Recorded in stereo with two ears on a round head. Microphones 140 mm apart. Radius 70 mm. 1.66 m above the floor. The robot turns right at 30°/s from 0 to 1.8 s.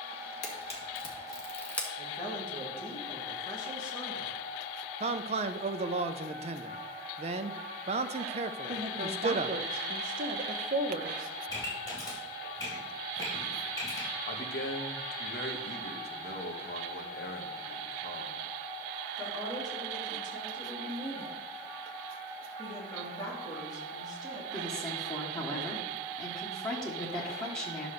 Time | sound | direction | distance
0.4 | a camera shutter | 50° left (ahead or behind) | 2.0 m
2.0 | a man speaking | 30° left (ahead or behind) | 3 m
5.0 | a man speaking | 40° right (ahead or behind) | 0.7 m
8.7 | a woman speaking | 55° right (ahead or behind) | 1.1 m
11.5 | a pop | 25° left (ahead or behind) | 5 m
14.3 | a man speaking | 70° left (ahead or behind) | 1.4 m
19.2 | a woman speaking | 30° left (ahead or behind) | 4.5 m
22.6 | a woman speaking | 25° left (ahead or behind) | 3.5 m
24.5 | a woman speaking | 20° left (ahead or behind) | 1.4 m